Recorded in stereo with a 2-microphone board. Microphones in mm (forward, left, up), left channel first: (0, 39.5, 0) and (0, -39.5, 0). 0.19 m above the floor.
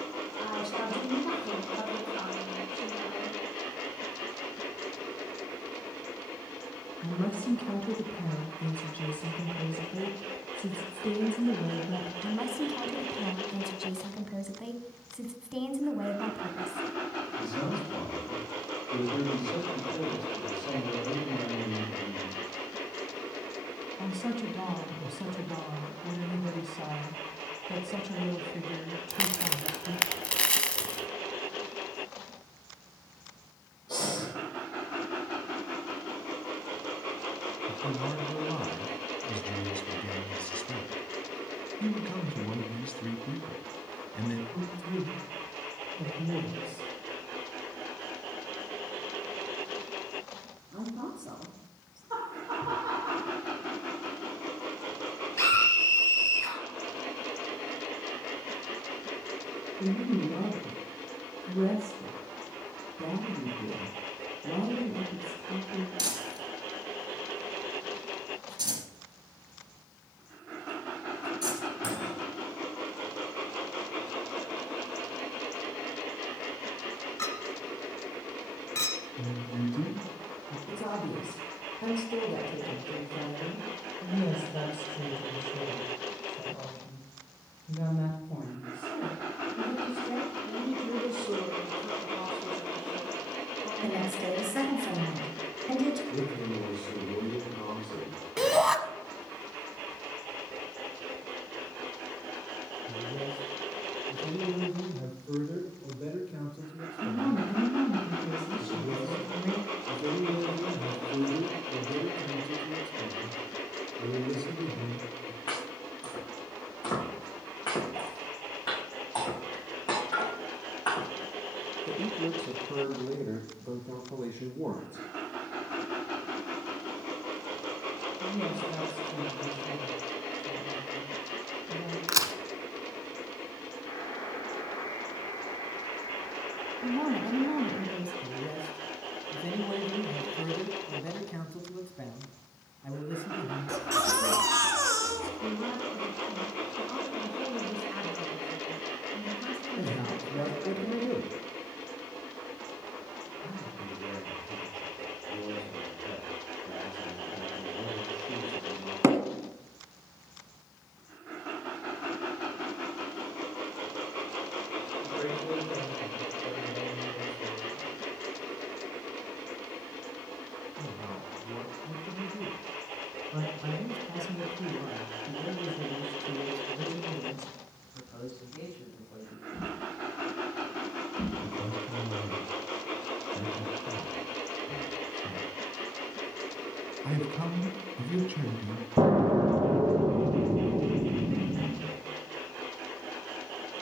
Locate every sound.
0.4 s a woman speaking: 60° left (ahead or behind), 6 m; by 3.4 s 50° left (ahead or behind), 6.5 m
7.0 s a woman speaking: 20° left (ahead or behind), 2 m
12.2 s a woman speaking: 5° right (ahead or behind), 1.3 m
17.4 s a man speaking: 50° left (ahead or behind), 7.5 m
24.0 s a woman speaking: centre (ahead or behind), 1.2 m
29.1 s a crack: 15° left (ahead or behind), 0.6 m
33.9 s breathing: 60° left (ahead or behind), 7.5 m
37.7 s a man speaking: 15° left (ahead or behind), 1.0 m
44.5 s a man speaking: 25° right (ahead or behind), 6.5 m
50.7 s a woman speaking: 60° right (ahead or behind), 2.5 m
52.1 s laughter: 50° right (ahead or behind), 2 m
55.4 s a scream: 35° left (ahead or behind), 3.5 m
59.8 s a woman speaking: 45° left (ahead or behind), 2.5 m
66.0 s crumpling: 60° right (ahead or behind), 2.5 m
71.8 s a microwave: 35° left (ahead or behind), 6.5 m
77.2 s a clink: 40° left (ahead or behind), 1.1 m
79.2 s a man speaking: 45° left (ahead or behind), 3 m
80.7 s a woman speaking: 70° left (ahead or behind), 4 m
84.0 s a woman speaking: 25° left (ahead or behind), 4 m
88.7 s a woman speaking: 40° left (ahead or behind), 5 m
90.5 s a woman speaking: 15° right (ahead or behind), 6.5 m
93.8 s a woman speaking: 5° right (ahead or behind), 3.5 m
96.1 s a man speaking: 70° left (ahead or behind), 6 m
98.4 s a shout: 5° right (ahead or behind), 1.1 m
102.9 s a man speaking: 10° right (ahead or behind), 6 m
107.0 s a woman speaking: 5° left (ahead or behind), 2 m
108.6 s a man speaking: 65° right (ahead or behind), 2.5 m
115.5 s chopping: 65° left (ahead or behind), 7.5 m
121.8 s a man speaking: 30° right (ahead or behind), 6 m
128.2 s a woman speaking: 15° left (ahead or behind), 4 m
132.1 s a crack: 50° right (ahead or behind), 0.9 m
133.9 s a buzzer: 65° left (ahead or behind), 3 m
136.8 s a woman speaking: 15° right (ahead or behind), 1.0 m
138.2 s a man speaking: 20° left (ahead or behind), 1.1 m
143.7 s a baby crying: 40° right (ahead or behind), 1.1 m
145.4 s a woman speaking: 10° left (ahead or behind), 2.0 m
149.8 s a man speaking: 55° left (ahead or behind), 2.5 m
153.4 s a man speaking: 60° left (ahead or behind), 8 m
159.0 s hammering: 35° right (ahead or behind), 1.5 m
165.0 s a man speaking: 65° left (ahead or behind), 8 m
170.8 s a man speaking: 20° right (ahead or behind), 1.4 m
173.3 s a man speaking: 45° right (ahead or behind), 1.6 m
177.8 s a man speaking: 40° left (ahead or behind), 7 m
179.5 s a whoosh: 55° left (ahead or behind), 7.5 m
181.4 s a man speaking: 20° right (ahead or behind), 1.4 m
187.0 s a man speaking: 20° right (ahead or behind), 1.2 m
189.0 s an explosion: 65° right (ahead or behind), 1.9 m